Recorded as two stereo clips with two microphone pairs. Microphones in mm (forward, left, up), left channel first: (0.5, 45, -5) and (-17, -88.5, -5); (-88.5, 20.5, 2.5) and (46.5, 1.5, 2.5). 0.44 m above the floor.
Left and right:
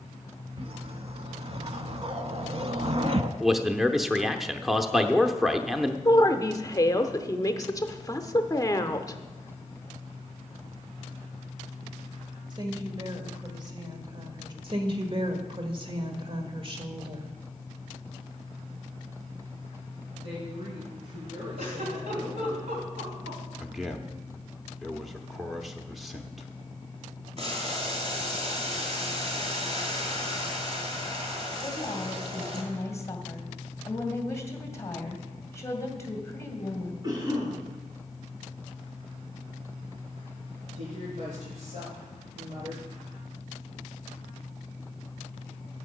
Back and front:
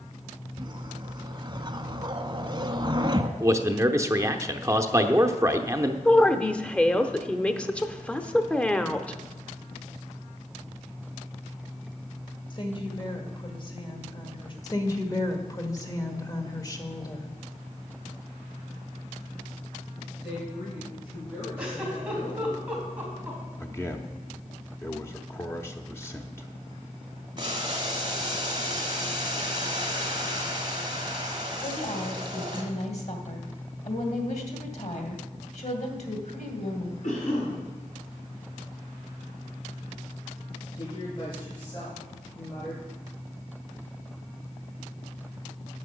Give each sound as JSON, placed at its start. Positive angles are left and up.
{"t": 0.6, "sound": "a whoosh", "azimuth_deg": -60, "distance_m": 0.6}
{"t": 3.4, "sound": "a man speaking", "azimuth_deg": -15, "distance_m": 0.7}
{"t": 6.0, "sound": "a woman speaking", "azimuth_deg": 105, "distance_m": 0.8}
{"t": 12.5, "sound": "a woman speaking", "azimuth_deg": -145, "distance_m": 2.0}
{"t": 14.6, "sound": "a woman speaking", "azimuth_deg": -135, "distance_m": 1.5}
{"t": 20.2, "sound": "a woman speaking", "azimuth_deg": -140, "distance_m": 5.5}
{"t": 21.6, "sound": "a giggle", "azimuth_deg": -90, "distance_m": 3.0}
{"t": 23.6, "sound": "a man speaking", "azimuth_deg": 180, "distance_m": 0.8}
{"t": 27.4, "sound": "boiling", "azimuth_deg": -60, "distance_m": 2.0}
{"t": 31.6, "sound": "a woman speaking", "azimuth_deg": 150, "distance_m": 2.0}
{"t": 37.0, "sound": "a cough", "azimuth_deg": -160, "distance_m": 4.5}
{"t": 40.7, "sound": "a woman speaking", "azimuth_deg": -135, "distance_m": 5.5}